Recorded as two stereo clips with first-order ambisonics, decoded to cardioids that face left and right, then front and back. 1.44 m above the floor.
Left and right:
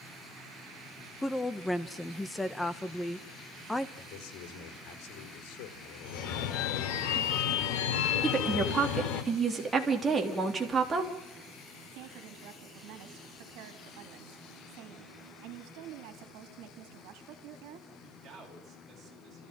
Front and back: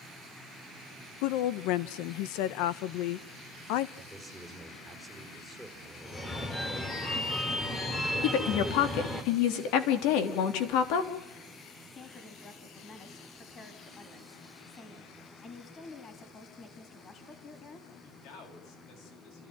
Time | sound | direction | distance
1.2 | a woman speaking | 5° left | 1.0 m
4.0 | a man speaking | 85° left | 4.5 m
6.0 | a phone ringing | 75° left | 2.5 m
8.2 | a woman speaking | 15° right | 3.5 m
11.9 | a woman speaking | 65° right | 3.5 m
18.0 | a man speaking | 25° right | 9 m